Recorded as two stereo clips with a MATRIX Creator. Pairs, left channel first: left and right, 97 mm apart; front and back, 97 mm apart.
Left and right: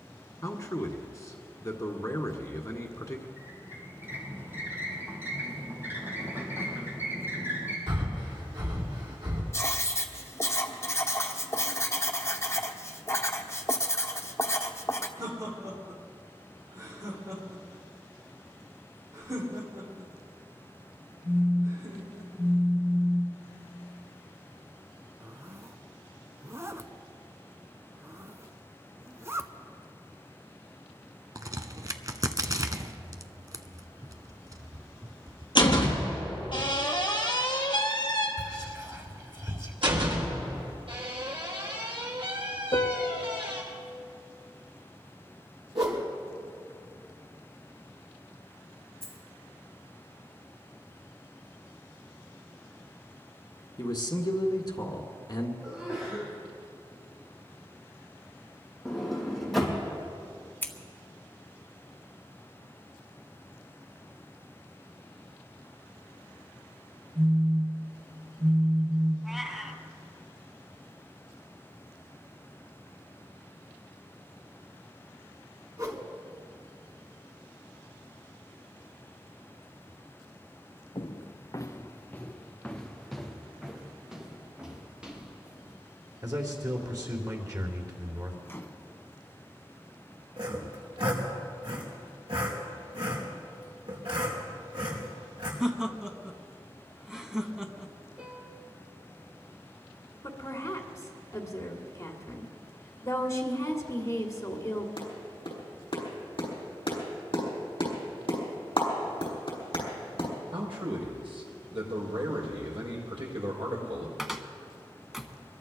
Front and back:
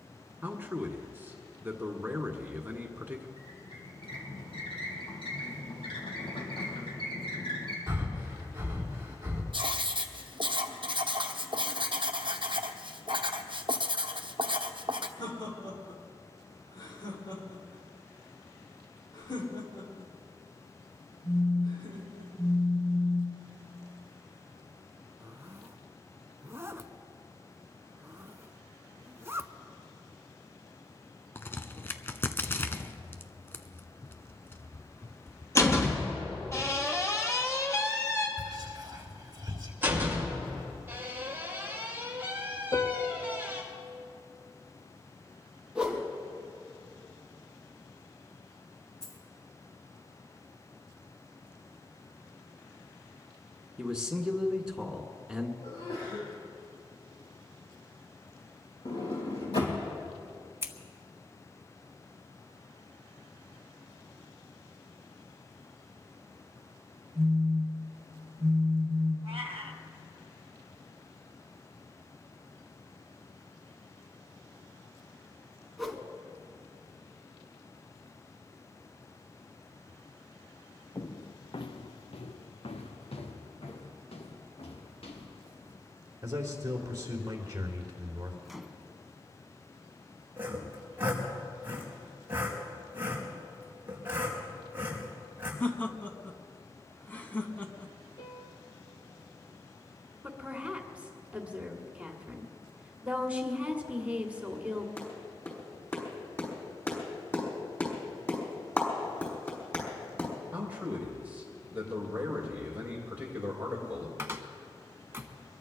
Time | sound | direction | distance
0.4 | a man speaking | 120° left | 1.6 m
3.4 | a squeak | 25° right | 3.5 m
7.9 | breathing | 120° right | 5 m
9.5 | writing | 150° left | 1.1 m
15.2 | laughter | 40° right | 5.5 m
21.2 | a phone buzzing | 10° right | 4.5 m
25.2 | a zipper | 135° right | 0.8 m
31.4 | a crack | 55° right | 0.7 m
35.5 | a door slam | 55° left | 3 m
38.4 | whispering | 135° right | 3.5 m
39.8 | a door slam | 110° right | 5.5 m
42.7 | a piano | 50° left | 4.5 m
45.8 | a whoosh | 100° right | 3.5 m
49.0 | a dropped coin | 85° right | 4.5 m
53.8 | a man speaking | 100° left | 1.8 m
55.6 | a sneeze | 10° right | 6.5 m
58.9 | a sliding door | straight ahead | 4 m
60.6 | scissors | 140° left | 1.5 m
67.2 | a phone buzzing | 140° right | 2 m
69.2 | a cat meowing | 175° right | 1.8 m
75.8 | a whoosh | 90° right | 1.7 m
81.0 | footsteps | 55° left | 0.9 m
86.2 | a man speaking | 135° right | 3 m
88.5 | a microwave | 95° left | 0.8 m
90.4 | sawing | 115° right | 4.5 m
95.6 | laughter | 25° right | 1.4 m
98.2 | a piano | 15° right | 3 m
100.2 | a woman speaking | 115° left | 2 m
105.0 | a clap | 70° left | 5.5 m
110.5 | a man speaking | 105° right | 5.5 m
114.2 | a cupboard door | 170° right | 1.3 m